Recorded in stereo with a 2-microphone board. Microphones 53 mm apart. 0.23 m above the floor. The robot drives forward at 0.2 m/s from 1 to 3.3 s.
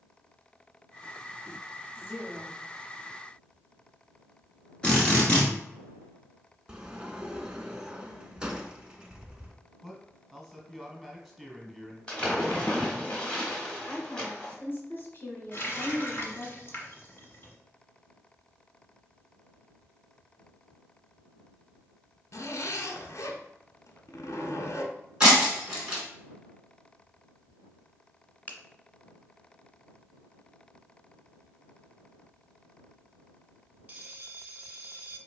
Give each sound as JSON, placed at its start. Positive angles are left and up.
{"t": 1.9, "sound": "a woman speaking", "side_deg": 45, "distance_m": 1.5}
{"t": 4.8, "sound": "a drill", "side_deg": 20, "distance_m": 1.6}
{"t": 6.7, "sound": "a sliding door", "side_deg": -15, "distance_m": 0.6}
{"t": 9.8, "sound": "a man speaking", "side_deg": 5, "distance_m": 1.4}
{"t": 12.1, "sound": "a splash", "side_deg": 20, "distance_m": 1.1}
{"t": 13.9, "sound": "a woman speaking", "side_deg": 45, "distance_m": 2.0}
{"t": 15.5, "sound": "a running tap", "side_deg": 45, "distance_m": 1.2}
{"t": 22.3, "sound": "a zipper", "side_deg": 75, "distance_m": 0.7}
{"t": 25.2, "sound": "breaking glass", "side_deg": -15, "distance_m": 1.6}
{"t": 28.5, "sound": "a finger snap", "side_deg": 30, "distance_m": 0.9}
{"t": 33.9, "sound": "a bell", "side_deg": -25, "distance_m": 1.4}